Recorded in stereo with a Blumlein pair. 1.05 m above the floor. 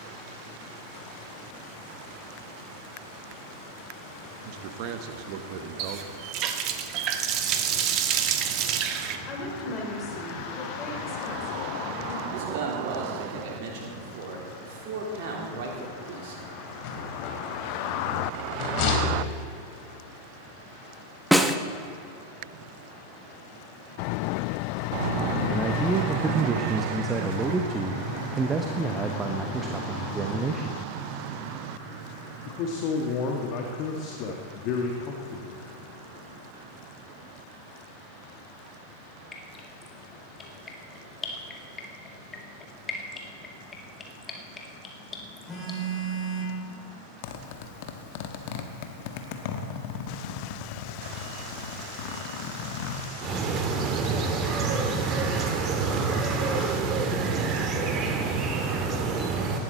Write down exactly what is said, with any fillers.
Mister Francis looked at him doubtfully. I went to my new seat for great expense. This gun was, I think I mentioned before, four pound rifle piece. An idea of the conditions inside a loaded tube can best be had by microscopic examination. It was so warm that I could have slept very comfortably.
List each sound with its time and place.
4.5 s a man speaking: 45° right, 1.3 m
5.8 s a running tap: 35° right, 1.1 m
9.3 s a woman speaking: 25° left, 4 m
12.3 s a man speaking: 50° right, 3.5 m
16.8 s a rattle: 40° left, 2 m
21.3 s a snare drum: straight ahead, 0.9 m
25.5 s a man speaking: 20° right, 0.9 m
32.5 s a man speaking: 40° left, 1.4 m
39.3 s dripping: 20° left, 1.9 m
45.5 s a phone buzzing: 15° left, 5 m
47.2 s a zipper: 50° left, 1.3 m
53.2 s a bird: 30° right, 1.4 m